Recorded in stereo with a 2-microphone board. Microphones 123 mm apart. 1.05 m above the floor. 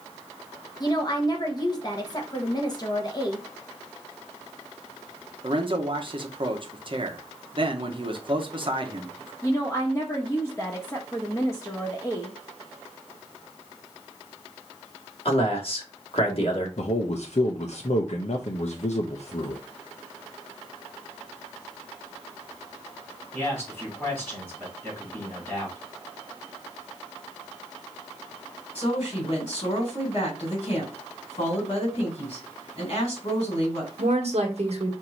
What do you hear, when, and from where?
0.8 s a woman speaking: 35° left (ahead or behind), 1.1 m
5.4 s a man speaking: 40° right (ahead or behind), 0.9 m
9.4 s a woman speaking: 25° left (ahead or behind), 1.0 m
15.2 s a man speaking: 50° left (ahead or behind), 1.8 m
16.8 s a man speaking: 70° left (ahead or behind), 0.6 m
23.3 s a man speaking: 15° left (ahead or behind), 2.5 m
28.8 s a woman speaking: 55° left (ahead or behind), 3 m
34.0 s a woman speaking: 55° right (ahead or behind), 1.4 m